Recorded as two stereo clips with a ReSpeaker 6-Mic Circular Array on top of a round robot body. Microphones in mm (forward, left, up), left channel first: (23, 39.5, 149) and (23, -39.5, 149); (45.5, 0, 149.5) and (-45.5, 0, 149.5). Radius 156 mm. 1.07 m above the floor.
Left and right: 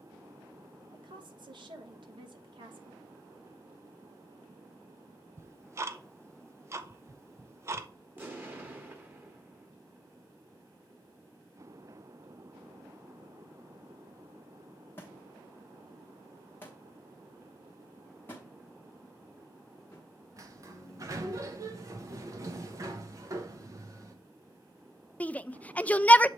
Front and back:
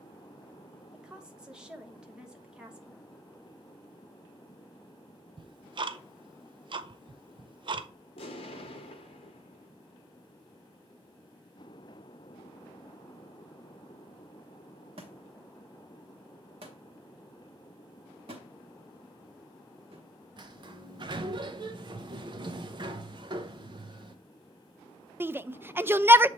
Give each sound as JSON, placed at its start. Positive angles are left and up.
{"t": 0.9, "sound": "a woman speaking", "azimuth_deg": -100, "distance_m": 1.4}
{"t": 5.4, "sound": "ticking", "azimuth_deg": -145, "distance_m": 0.6}
{"t": 8.2, "sound": "an explosion", "azimuth_deg": -25, "distance_m": 0.9}
{"t": 15.0, "sound": "a thud", "azimuth_deg": 160, "distance_m": 0.8}
{"t": 20.4, "sound": "a sliding door", "azimuth_deg": -140, "distance_m": 0.7}
{"t": 25.2, "sound": "a shout", "azimuth_deg": 140, "distance_m": 0.6}